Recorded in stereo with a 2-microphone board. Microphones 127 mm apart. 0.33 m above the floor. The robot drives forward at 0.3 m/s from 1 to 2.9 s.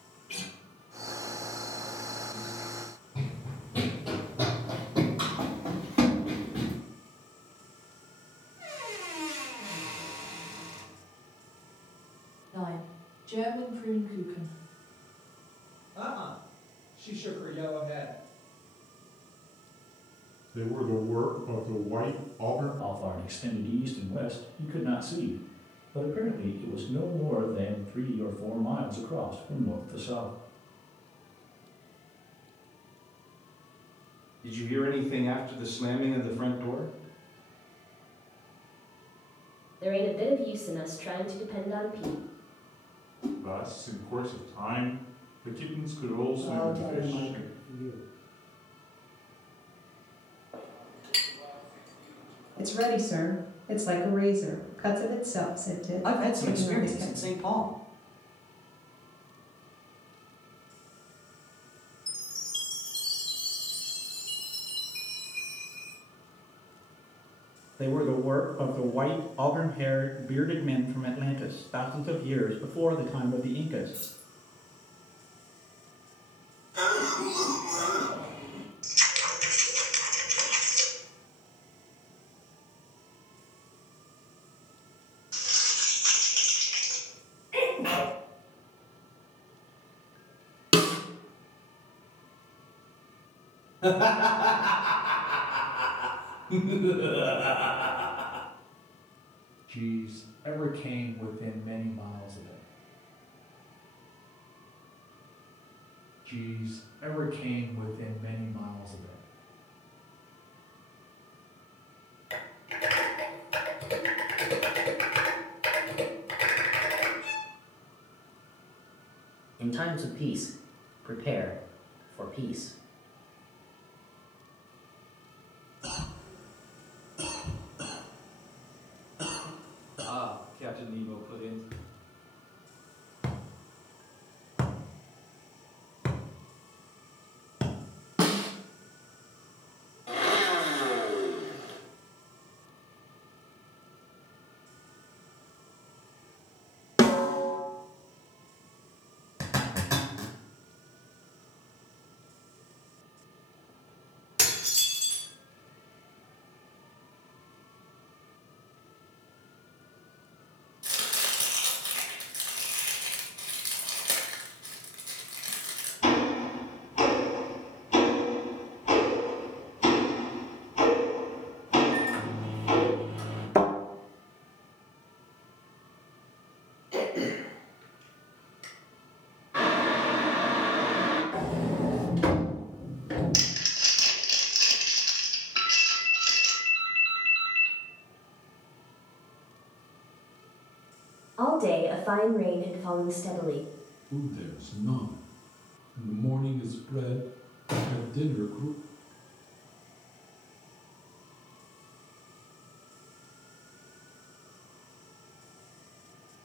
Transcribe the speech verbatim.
Nine. German Grünkuchen. Uh-uh. She shook her yellow head. They were the work of the white Auburn. How far it extended east and west, he could not see, but apparently it was no more than three or four miles across from north to south. Did you hear anything after the slamming of the front door? There ain't a bit of use in us trying to depend on Pete. Thus, in course of time, the kittens could also I'll tell fish. You, for you. It's ready, sir. It's like a razor. Cuts of itself, said Tip. I've had some experience in Saint Paul. They were the work of the white, auburn-haired, bearded men from Atlantis, thousands of years before the time of the Incas. Jeeves ever came within many miles of it. Jeeves ever came within many miles of it. In times of peace, prepare for peace. Captain Nemo put in. All day, a fine rain had fallen steadily. Food there's none. In the morning is bread, at dinner cooked.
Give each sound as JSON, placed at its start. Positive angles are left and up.
{"t": 0.3, "sound": "a guitar", "side_deg": 60, "distance_m": 0.7}
{"t": 3.1, "sound": "running footsteps", "side_deg": 40, "distance_m": 0.9}
{"t": 8.6, "sound": "a squeak", "side_deg": -30, "distance_m": 1.3}
{"t": 12.5, "sound": "a woman speaking", "side_deg": -30, "distance_m": 1.8}
{"t": 15.9, "sound": "a woman speaking", "side_deg": -40, "distance_m": 1.3}
{"t": 20.5, "sound": "a man speaking", "side_deg": -45, "distance_m": 1.7}
{"t": 22.8, "sound": "a man speaking", "side_deg": -20, "distance_m": 1.2}
{"t": 34.4, "sound": "a man speaking", "side_deg": 20, "distance_m": 1.4}
{"t": 39.8, "sound": "a woman speaking", "side_deg": -5, "distance_m": 0.9}
{"t": 42.0, "sound": "a whoosh", "side_deg": 25, "distance_m": 0.9}
{"t": 43.4, "sound": "a man speaking", "side_deg": -60, "distance_m": 1.9}
{"t": 46.4, "sound": "a man speaking", "side_deg": 20, "distance_m": 1.5}
{"t": 50.5, "sound": "a clink", "side_deg": -50, "distance_m": 1.1}
{"t": 52.6, "sound": "a woman speaking", "side_deg": -30, "distance_m": 1.0}
{"t": 56.0, "sound": "a man speaking", "side_deg": 15, "distance_m": 1.4}
{"t": 62.1, "sound": "a chime", "side_deg": 10, "distance_m": 0.7}
{"t": 67.8, "sound": "a man speaking", "side_deg": -10, "distance_m": 0.9}
{"t": 73.9, "sound": "keys jangling", "side_deg": -10, "distance_m": 1.3}
{"t": 76.7, "sound": "a cough", "side_deg": -35, "distance_m": 1.5}
{"t": 78.8, "sound": "scissors", "side_deg": -70, "distance_m": 0.6}
{"t": 85.3, "sound": "crumpling", "side_deg": -40, "distance_m": 1.9}
{"t": 87.5, "sound": "a sneeze", "side_deg": 5, "distance_m": 1.8}
{"t": 90.7, "sound": "a snare drum", "side_deg": -45, "distance_m": 0.6}
{"t": 93.8, "sound": "laughter", "side_deg": 30, "distance_m": 1.0}
{"t": 99.7, "sound": "a man speaking", "side_deg": 35, "distance_m": 1.2}
{"t": 106.2, "sound": "a man speaking", "side_deg": -35, "distance_m": 1.3}
{"t": 112.3, "sound": "typing on a keyboard", "side_deg": 45, "distance_m": 1.2}
{"t": 117.2, "sound": "a violin", "side_deg": 65, "distance_m": 0.8}
{"t": 119.6, "sound": "a man speaking", "side_deg": -20, "distance_m": 0.9}
{"t": 125.8, "sound": "a cough", "side_deg": -15, "distance_m": 0.8}
{"t": 130.1, "sound": "a man speaking", "side_deg": -25, "distance_m": 1.5}
{"t": 131.7, "sound": "a thud", "side_deg": 5, "distance_m": 0.6}
{"t": 138.2, "sound": "a snare drum", "side_deg": -30, "distance_m": 0.6}
{"t": 140.1, "sound": "a blender", "side_deg": 55, "distance_m": 0.8}
{"t": 147.0, "sound": "a snare drum", "side_deg": 25, "distance_m": 0.6}
{"t": 149.4, "sound": "a zipper", "side_deg": -20, "distance_m": 0.8}
{"t": 154.4, "sound": "dishes clattering", "side_deg": -65, "distance_m": 1.5}
{"t": 160.8, "sound": "chopping", "side_deg": -30, "distance_m": 0.6}
{"t": 166.0, "sound": "ticking", "side_deg": 65, "distance_m": 1.0}
{"t": 171.9, "sound": "a microwave", "side_deg": -50, "distance_m": 1.9}
{"t": 173.6, "sound": "a thud", "side_deg": -20, "distance_m": 1.1}
{"t": 176.9, "sound": "throat clearing", "side_deg": -50, "distance_m": 1.5}
{"t": 179.5, "sound": "boiling", "side_deg": -15, "distance_m": 1.0}
{"t": 181.3, "sound": "a sliding door", "side_deg": -5, "distance_m": 1.6}
{"t": 183.3, "sound": "crumpling", "side_deg": -35, "distance_m": 0.7}
{"t": 185.6, "sound": "a ringtone", "side_deg": -50, "distance_m": 1.2}
{"t": 191.4, "sound": "a woman speaking", "side_deg": -20, "distance_m": 1.0}
{"t": 194.1, "sound": "a man speaking", "side_deg": -25, "distance_m": 1.5}
{"t": 197.7, "sound": "a gunshot", "side_deg": 30, "distance_m": 1.5}